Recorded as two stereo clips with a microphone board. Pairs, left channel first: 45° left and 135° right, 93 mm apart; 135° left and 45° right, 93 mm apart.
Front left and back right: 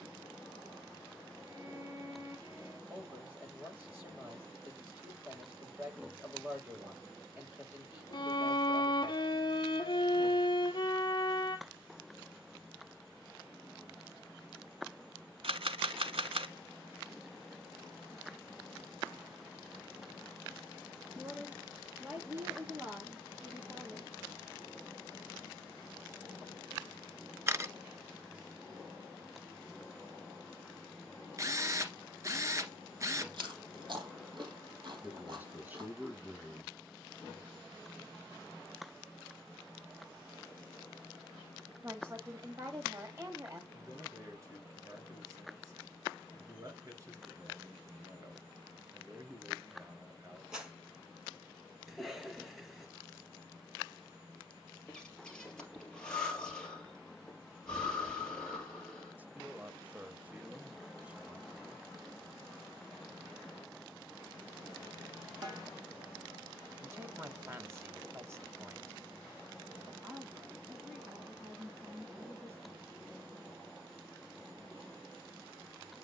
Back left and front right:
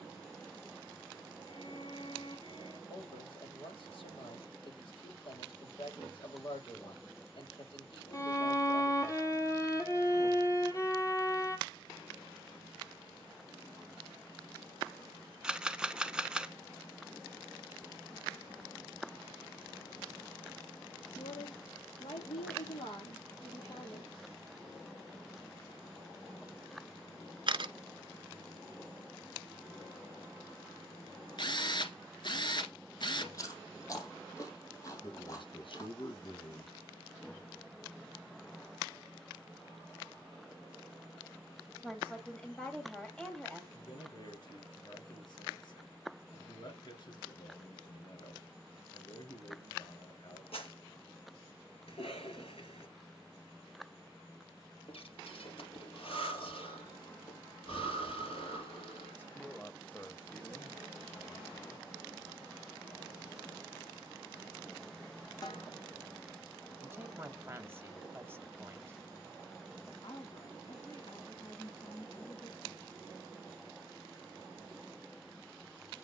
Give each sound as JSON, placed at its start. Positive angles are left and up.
{"t": 1.4, "sound": "a violin", "azimuth_deg": 160, "distance_m": 6.0}
{"t": 2.9, "sound": "a man speaking", "azimuth_deg": 155, "distance_m": 7.5}
{"t": 8.1, "sound": "a violin", "azimuth_deg": 85, "distance_m": 1.8}
{"t": 15.4, "sound": "a camera shutter", "azimuth_deg": -125, "distance_m": 0.6}
{"t": 21.1, "sound": "a woman speaking", "azimuth_deg": 155, "distance_m": 7.0}
{"t": 27.5, "sound": "a camera shutter", "azimuth_deg": -75, "distance_m": 0.7}
{"t": 31.4, "sound": "a drill", "azimuth_deg": 170, "distance_m": 1.6}
{"t": 33.3, "sound": "chewing", "azimuth_deg": -170, "distance_m": 2.5}
{"t": 35.0, "sound": "a man speaking", "azimuth_deg": 155, "distance_m": 2.5}
{"t": 41.8, "sound": "a woman speaking", "azimuth_deg": -155, "distance_m": 1.7}
{"t": 43.7, "sound": "a man speaking", "azimuth_deg": 170, "distance_m": 5.0}
{"t": 50.5, "sound": "a clap", "azimuth_deg": 145, "distance_m": 6.5}
{"t": 51.9, "sound": "a cough", "azimuth_deg": 140, "distance_m": 5.5}
{"t": 54.9, "sound": "breathing", "azimuth_deg": 125, "distance_m": 3.0}
{"t": 59.2, "sound": "a man speaking", "azimuth_deg": 180, "distance_m": 1.0}
{"t": 65.4, "sound": "a snare drum", "azimuth_deg": 180, "distance_m": 3.5}
{"t": 66.8, "sound": "a woman speaking", "azimuth_deg": -95, "distance_m": 1.1}
{"t": 70.0, "sound": "a woman speaking", "azimuth_deg": 160, "distance_m": 3.0}